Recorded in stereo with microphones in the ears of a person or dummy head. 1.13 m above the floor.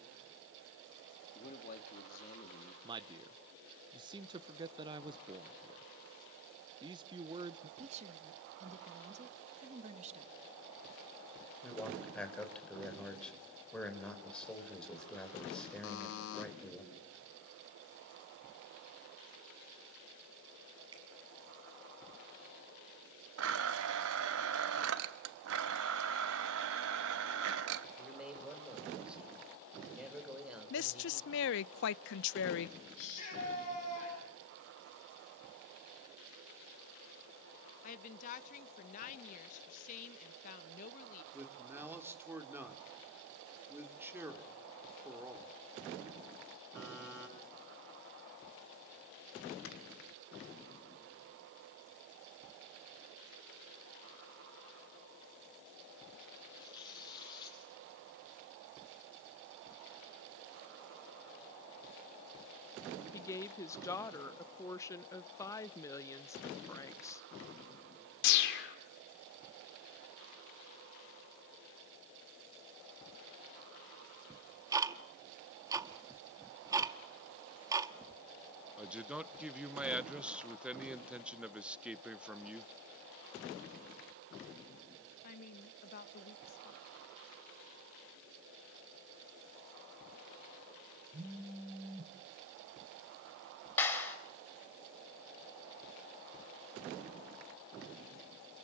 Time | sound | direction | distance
1.4 | a man speaking | 45° left (ahead or behind) | 1.9 m
2.8 | a man speaking | 25° right (ahead or behind) | 0.8 m
7.8 | a woman speaking | 40° right (ahead or behind) | 1.7 m
11.6 | a man speaking | 5° left (ahead or behind) | 5 m
15.8 | a buzzer | 75° left (ahead or behind) | 0.8 m
20.9 | a finger snap | 30° right (ahead or behind) | 7 m
23.4 | a blender | 75° right (ahead or behind) | 1.2 m
28.0 | a man speaking | 5° right (ahead or behind) | 4 m
30.7 | a woman speaking | 65° left (ahead or behind) | 0.5 m
33.0 | a shout | 45° left (ahead or behind) | 10 m
37.8 | a woman speaking | 45° left (ahead or behind) | 1.1 m
41.3 | a man speaking | 15° right (ahead or behind) | 3 m
46.8 | a buzzer | 15° left (ahead or behind) | 6 m
49.6 | snoring | 70° left (ahead or behind) | 3 m
56.5 | tearing paper | 25° left (ahead or behind) | 6 m
63.1 | a woman speaking | 15° left (ahead or behind) | 0.7 m
68.2 | a whoosh | 65° left (ahead or behind) | 2.5 m
74.3 | ticking | 20° right (ahead or behind) | 1.1 m
78.8 | a man speaking | 10° right (ahead or behind) | 0.6 m
85.2 | a woman speaking | 50° left (ahead or behind) | 1.1 m
91.1 | a phone buzzing | 20° right (ahead or behind) | 1.7 m
93.8 | a clap | 15° left (ahead or behind) | 4 m